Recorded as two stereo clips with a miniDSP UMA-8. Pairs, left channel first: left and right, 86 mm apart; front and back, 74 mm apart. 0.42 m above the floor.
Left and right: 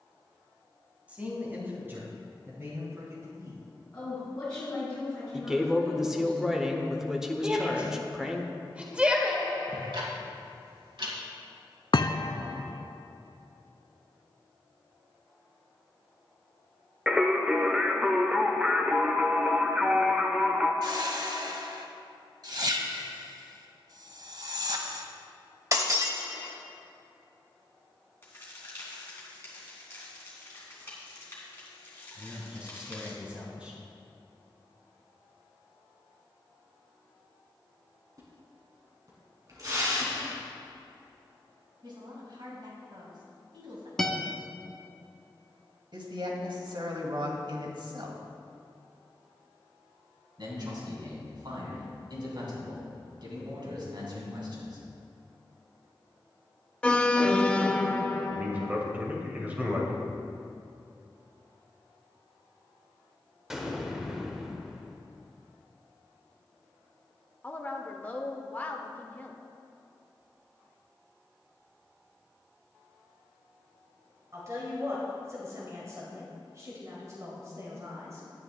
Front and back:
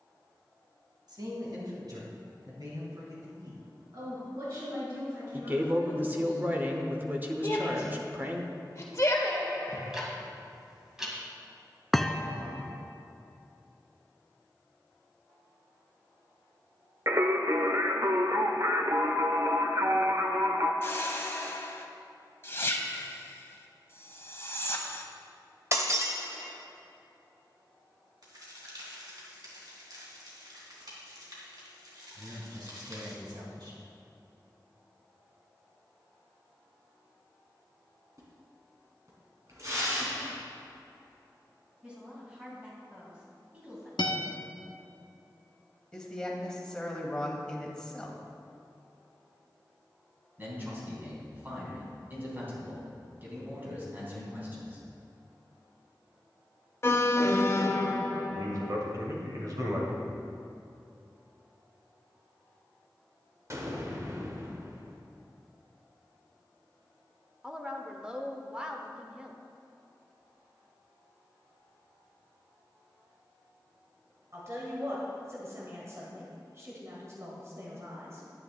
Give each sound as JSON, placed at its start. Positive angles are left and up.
{"t": 1.1, "sound": "a man speaking", "azimuth_deg": -165, "distance_m": 3.0}
{"t": 3.9, "sound": "a woman speaking", "azimuth_deg": 170, "distance_m": 3.5}
{"t": 5.3, "sound": "a man speaking", "azimuth_deg": -170, "distance_m": 0.9}
{"t": 7.4, "sound": "a shout", "azimuth_deg": -20, "distance_m": 1.2}
{"t": 9.7, "sound": "ticking", "azimuth_deg": -100, "distance_m": 2.0}
{"t": 11.9, "sound": "a thud", "azimuth_deg": 85, "distance_m": 0.6}
{"t": 17.1, "sound": "singing", "azimuth_deg": -165, "distance_m": 0.7}
{"t": 20.8, "sound": "a whoosh", "azimuth_deg": -55, "distance_m": 0.9}
{"t": 25.7, "sound": "breaking glass", "azimuth_deg": -135, "distance_m": 1.1}
{"t": 28.2, "sound": "a crack", "azimuth_deg": 155, "distance_m": 3.0}
{"t": 32.1, "sound": "a man speaking", "azimuth_deg": -165, "distance_m": 3.5}
{"t": 38.2, "sound": "a splash", "azimuth_deg": -135, "distance_m": 2.5}
{"t": 41.8, "sound": "a woman speaking", "azimuth_deg": -105, "distance_m": 3.5}
{"t": 44.0, "sound": "a guitar", "azimuth_deg": 5, "distance_m": 1.0}
{"t": 45.9, "sound": "a man speaking", "azimuth_deg": -80, "distance_m": 1.8}
{"t": 50.4, "sound": "a man speaking", "azimuth_deg": -115, "distance_m": 3.5}
{"t": 56.8, "sound": "an alarm", "azimuth_deg": 25, "distance_m": 0.5}
{"t": 58.3, "sound": "a man speaking", "azimuth_deg": -155, "distance_m": 2.0}
{"t": 63.5, "sound": "an explosion", "azimuth_deg": -175, "distance_m": 1.1}
{"t": 67.4, "sound": "a woman speaking", "azimuth_deg": 120, "distance_m": 0.8}
{"t": 74.3, "sound": "a woman speaking", "azimuth_deg": -135, "distance_m": 1.8}